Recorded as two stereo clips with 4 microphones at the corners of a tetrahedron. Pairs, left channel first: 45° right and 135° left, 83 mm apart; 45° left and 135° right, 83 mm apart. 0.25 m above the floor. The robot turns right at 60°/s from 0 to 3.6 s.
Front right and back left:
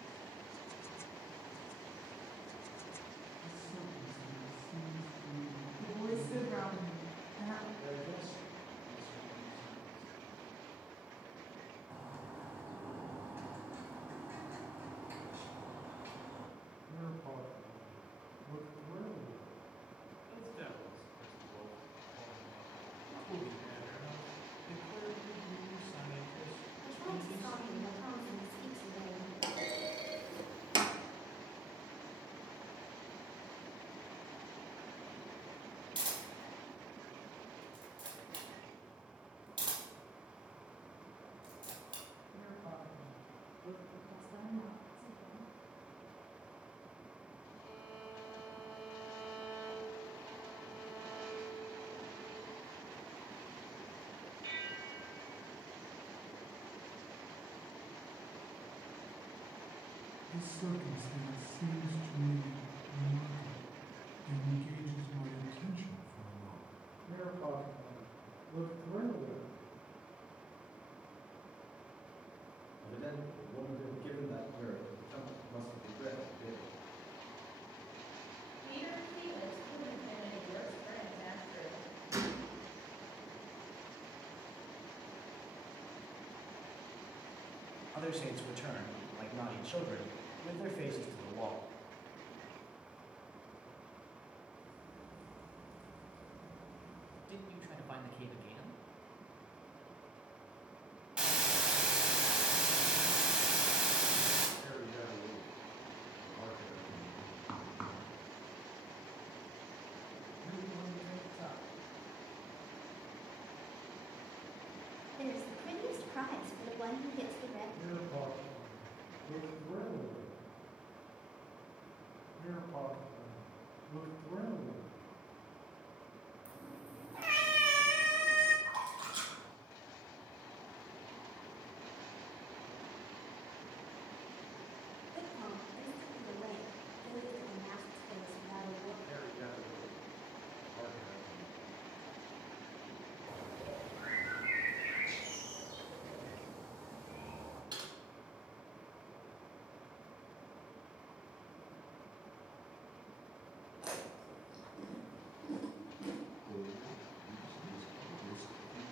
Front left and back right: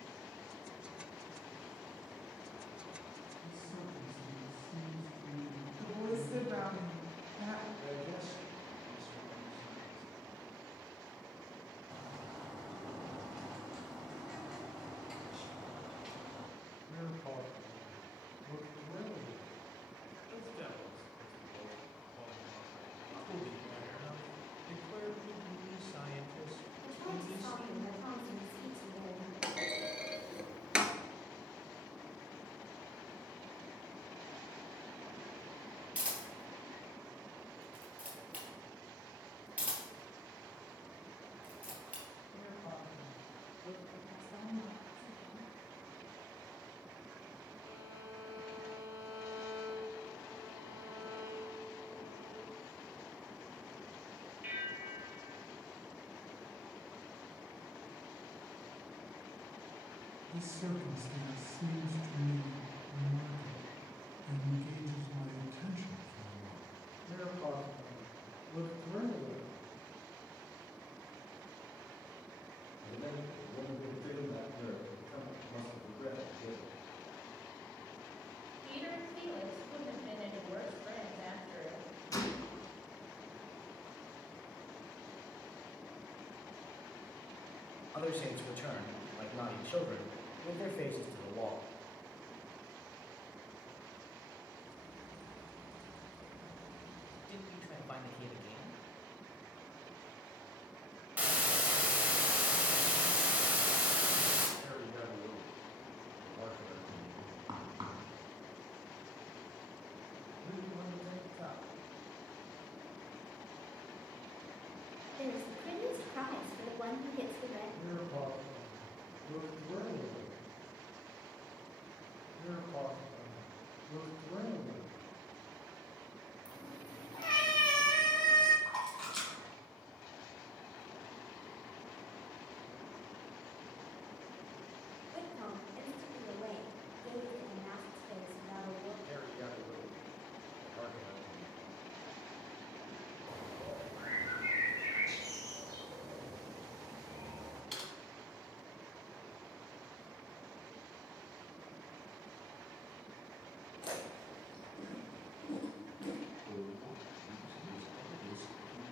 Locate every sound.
3.4 s a man speaking: 45° left, 2.5 m; by 6.8 s 55° left, 2.5 m
5.8 s a woman speaking: 120° right, 1.6 m
7.8 s a man speaking: 130° left, 3.5 m
11.9 s a bird: 150° left, 1.3 m
16.9 s a man speaking: 115° left, 1.4 m
20.3 s a man speaking: 115° left, 1.6 m
23.1 s a man speaking: 25° right, 1.0 m
26.8 s a woman speaking: 50° left, 3 m
29.4 s a clunk: 145° left, 0.8 m
36.0 s a camera shutter: 155° left, 2.5 m
42.3 s a man speaking: 90° left, 2.5 m
44.1 s a woman speaking: 145° left, 2.5 m
47.6 s a violin: 155° right, 1.6 m
54.4 s a bell: 160° left, 1.1 m
60.3 s a man speaking: 170° right, 1.2 m
67.1 s a man speaking: 135° left, 3 m
72.8 s a man speaking: 30° left, 2.5 m
78.6 s a woman speaking: 65° right, 1.7 m
82.1 s a gunshot: 85° left, 0.9 m
87.9 s a man speaking: 65° left, 1.0 m
94.6 s a crack: 25° left, 2.5 m
97.3 s a man speaking: 95° left, 1.0 m
101.2 s a hiss: 170° right, 1.3 m
104.6 s a man speaking: 120° right, 1.5 m
106.9 s knocking: 145° right, 1.4 m
110.4 s a man speaking: 145° right, 1.2 m
115.2 s a woman speaking: 165° right, 1.0 m
117.8 s a man speaking: 85° left, 3 m
122.4 s a man speaking: 10° left, 1.4 m
126.5 s a cat meowing: 70° left, 1.6 m
128.7 s a splash: 125° left, 2.5 m
135.1 s a woman speaking: 170° left, 1.6 m
139.1 s a man speaking: 25° right, 0.9 m
143.3 s a bird: straight behind, 1.9 m
147.7 s typing on a keyboard: 135° left, 1.8 m
153.8 s chewing: 55° left, 2.5 m
156.5 s a man speaking: 95° right, 1.2 m